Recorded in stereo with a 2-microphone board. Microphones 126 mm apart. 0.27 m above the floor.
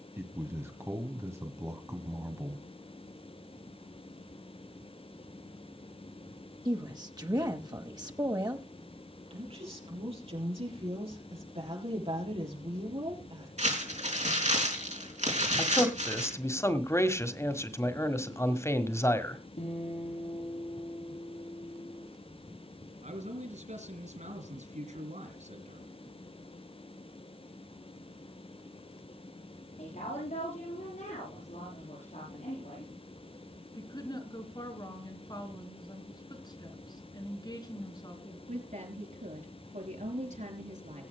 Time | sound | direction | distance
0.2 | a man speaking | 20° right (ahead or behind) | 1.5 m
6.7 | a woman speaking | 30° right (ahead or behind) | 1.2 m
9.3 | a woman speaking | 50° right (ahead or behind) | 7 m
13.6 | crumpling | 65° right (ahead or behind) | 4 m
15.6 | a man speaking | 20° left (ahead or behind) | 1.3 m
19.6 | a guitar | 75° left (ahead or behind) | 4.5 m
23.0 | a man speaking | 70° right (ahead or behind) | 4.5 m
29.8 | a woman speaking | 70° left (ahead or behind) | 8 m
33.8 | a woman speaking | 35° left (ahead or behind) | 4 m
38.5 | a woman speaking | 75° right (ahead or behind) | 5 m